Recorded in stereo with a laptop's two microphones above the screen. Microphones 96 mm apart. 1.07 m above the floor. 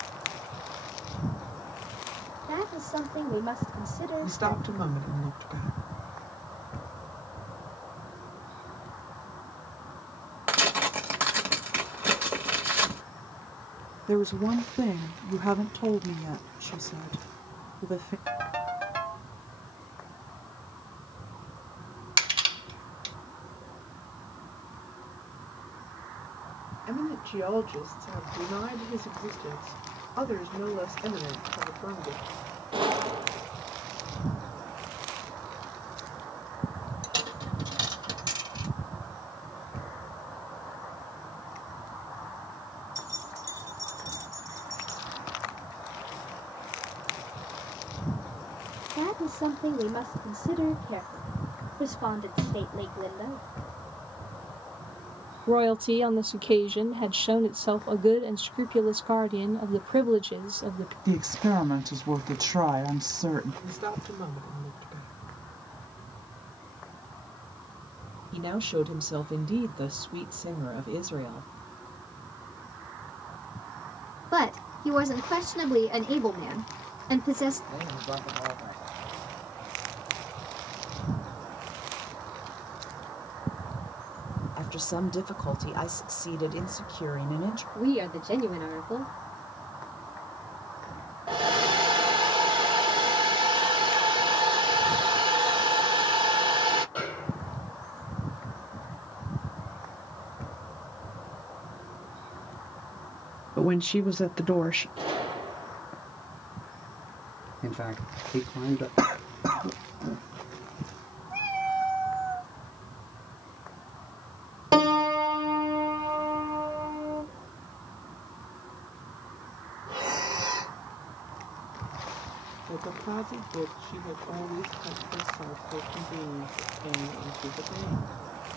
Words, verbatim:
That is something we must consider. He stopped a moment and looked back. There is one thing you haven't told me yet, she said, with a finger. Eminent geologists have denied his existence. Others, no less eminent, have affirmed it. That is something we must consider carefully, responded stately Glinda. Royalty on this occasion had shown itself a good and scrupulous guardian of the privileges of the... The experiment is worth a try, I'm certain. He stopped a moment and looked back. He now showed himself indeed the sweet singer of Israel. But he was unquestionably an able man, and possessed... Hey, he brought the ball back. After some difficulty, I succeeded in securing an inch. We are the genuine article. But when she was at the door, she... In fact, he climbed up... Like a Plaza book, she had always kept herself for convenience of paying into the bank.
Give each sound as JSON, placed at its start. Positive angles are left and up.
{"t": 2.5, "sound": "a woman speaking", "side_deg": -45, "distance_m": 0.9}
{"t": 4.2, "sound": "a woman speaking", "side_deg": -50, "distance_m": 2.0}
{"t": 10.5, "sound": "tearing paper", "side_deg": -25, "distance_m": 1.0}
{"t": 14.1, "sound": "a woman speaking", "side_deg": -30, "distance_m": 0.9}
{"t": 18.3, "sound": "a ringtone", "side_deg": -20, "distance_m": 1.5}
{"t": 22.2, "sound": "crushing", "side_deg": -85, "distance_m": 1.9}
{"t": 26.9, "sound": "a woman speaking", "side_deg": -40, "distance_m": 1.8}
{"t": 32.7, "sound": "a gunshot", "side_deg": -70, "distance_m": 0.5}
{"t": 37.0, "sound": "a dropped coin", "side_deg": -55, "distance_m": 1.3}
{"t": 43.0, "sound": "keys jangling", "side_deg": -45, "distance_m": 2.0}
{"t": 49.0, "sound": "a woman speaking", "side_deg": -55, "distance_m": 1.7}
{"t": 52.4, "sound": "a snare drum", "side_deg": -65, "distance_m": 1.0}
{"t": 55.5, "sound": "a woman speaking", "side_deg": -80, "distance_m": 0.6}
{"t": 61.0, "sound": "a woman speaking", "side_deg": -45, "distance_m": 1.0}
{"t": 63.6, "sound": "a woman speaking", "side_deg": -70, "distance_m": 1.9}
{"t": 68.3, "sound": "a woman speaking", "side_deg": -70, "distance_m": 1.0}
{"t": 74.3, "sound": "a woman speaking", "side_deg": -45, "distance_m": 1.4}
{"t": 77.7, "sound": "a man speaking", "side_deg": -80, "distance_m": 1.5}
{"t": 84.6, "sound": "a woman speaking", "side_deg": 50, "distance_m": 0.6}
{"t": 87.8, "sound": "a woman speaking", "side_deg": -50, "distance_m": 1.7}
{"t": 91.3, "sound": "a hair dryer", "side_deg": -70, "distance_m": 1.1}
{"t": 97.0, "sound": "a snare drum", "side_deg": 15, "distance_m": 1.3}
{"t": 103.6, "sound": "a woman speaking", "side_deg": 10, "distance_m": 0.5}
{"t": 105.0, "sound": "a gunshot", "side_deg": -80, "distance_m": 1.5}
{"t": 107.6, "sound": "a man speaking", "side_deg": 20, "distance_m": 0.9}
{"t": 109.0, "sound": "a cough", "side_deg": -50, "distance_m": 0.6}
{"t": 111.3, "sound": "a cat meowing", "side_deg": -25, "distance_m": 1.3}
{"t": 114.7, "sound": "a piano", "side_deg": -55, "distance_m": 1.4}
{"t": 119.9, "sound": "breathing", "side_deg": -55, "distance_m": 1.2}
{"t": 122.7, "sound": "a woman speaking", "side_deg": -45, "distance_m": 1.2}